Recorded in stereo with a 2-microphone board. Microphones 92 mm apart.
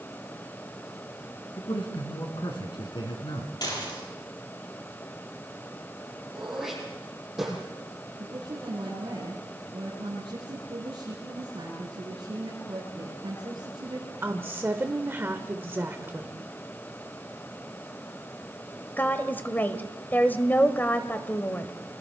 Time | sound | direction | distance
1.6 | a man speaking | 55° left (ahead or behind) | 4 m
3.6 | dishes clattering | 50° left (ahead or behind) | 6.5 m
6.3 | throat clearing | 5° right (ahead or behind) | 9 m
8.2 | a woman speaking | 60° right (ahead or behind) | 9 m
14.2 | a woman speaking | 25° right (ahead or behind) | 1.2 m
19.0 | a woman speaking | 20° left (ahead or behind) | 1.3 m